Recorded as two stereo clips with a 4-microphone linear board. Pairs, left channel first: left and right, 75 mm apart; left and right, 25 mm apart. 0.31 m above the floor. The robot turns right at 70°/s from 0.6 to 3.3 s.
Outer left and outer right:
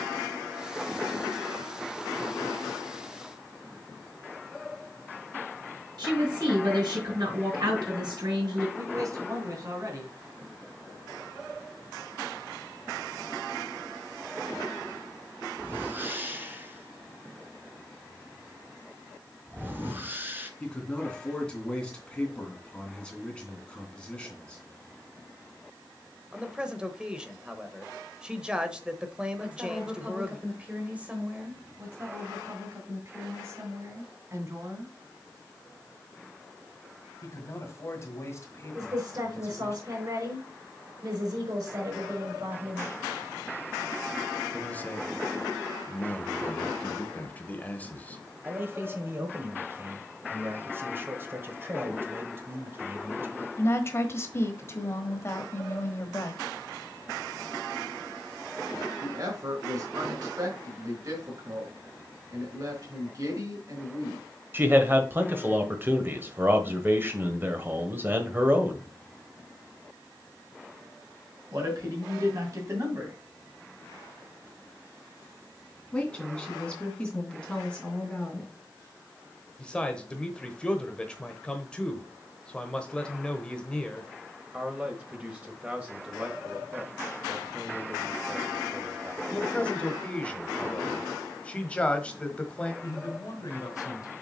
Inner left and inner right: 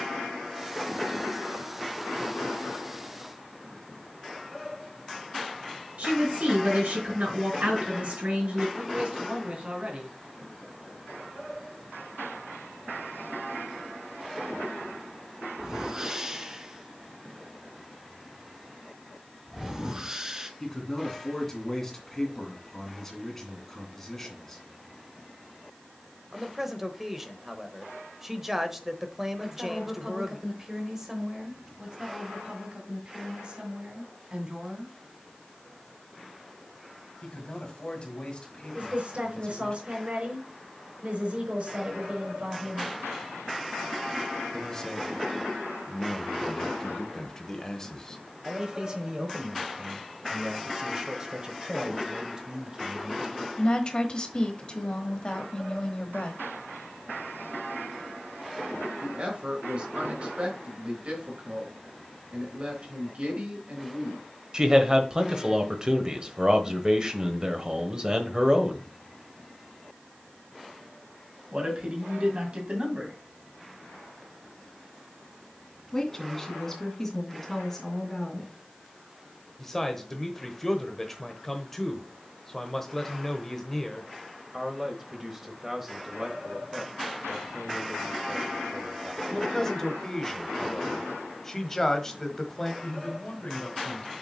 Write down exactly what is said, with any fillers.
She would see whether she could not walk out of the strangely... We've wasted one miss already. He could not afford to waste paper upon his original compositions. On the present occasion, however, she judged that the claim of What's James to Republic up in the Pyrenees somewhere? What's that old republic up in the Pyrenees somewhere? Andorra? He could not afford to waste paper. Is this stuff in the saucepan ready? Missus Eagle said it would get in the bottom. What do you say? No, we'll have to look after the asses. I lay facing the opening of the cave, and there I could see a short stretch of trail which lay between the cave and the tree. Do not try to speak too long without me knowing your breath. The effort was unexpectedly difficult, and it left him giddy and weak. She had had plentiful opportunities for observation in their homes and her own. What a pity we did not get the number. Wait, Joey, she whispered. He's going to tell us all about it. Besides, Dmitri Fyodorovich might come too, so I must let him know he is near. Our lights produced a thousand delightful effects while playing over these bright colored. On the present occasion, however, she judged that the claim... He had been wandering about something.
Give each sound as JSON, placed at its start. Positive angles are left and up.
{"t": 6.0, "sound": "a woman speaking", "side_deg": -70, "distance_m": 4.5}
{"t": 8.8, "sound": "a man speaking", "side_deg": -50, "distance_m": 3.0}
{"t": 15.6, "sound": "a whoosh", "side_deg": -25, "distance_m": 0.9}
{"t": 20.6, "sound": "a man speaking", "side_deg": 15, "distance_m": 2.5}
{"t": 26.3, "sound": "a man speaking", "side_deg": -10, "distance_m": 0.9}
{"t": 29.4, "sound": "a woman speaking", "side_deg": -20, "distance_m": 1.3}
{"t": 31.8, "sound": "a woman speaking", "side_deg": -45, "distance_m": 3.0}
{"t": 37.2, "sound": "a man speaking", "side_deg": 40, "distance_m": 2.0}
{"t": 38.8, "sound": "a woman speaking", "side_deg": -60, "distance_m": 4.0}
{"t": 44.5, "sound": "a man speaking", "side_deg": 20, "distance_m": 1.0}
{"t": 48.4, "sound": "a man speaking", "side_deg": -30, "distance_m": 1.2}
{"t": 53.6, "sound": "a woman speaking", "side_deg": 35, "distance_m": 1.2}
{"t": 59.0, "sound": "a woman speaking", "side_deg": -55, "distance_m": 3.5}
{"t": 64.5, "sound": "a man speaking", "side_deg": -30, "distance_m": 1.2}
{"t": 71.5, "sound": "a man speaking", "side_deg": -45, "distance_m": 2.5}
{"t": 75.9, "sound": "a woman speaking", "side_deg": 15, "distance_m": 2.5}
{"t": 79.6, "sound": "a man speaking", "side_deg": 15, "distance_m": 0.9}
{"t": 84.5, "sound": "a man speaking", "side_deg": -20, "distance_m": 1.2}
{"t": 89.2, "sound": "a man speaking", "side_deg": 15, "distance_m": 1.2}
{"t": 92.8, "sound": "a man speaking", "side_deg": 55, "distance_m": 2.0}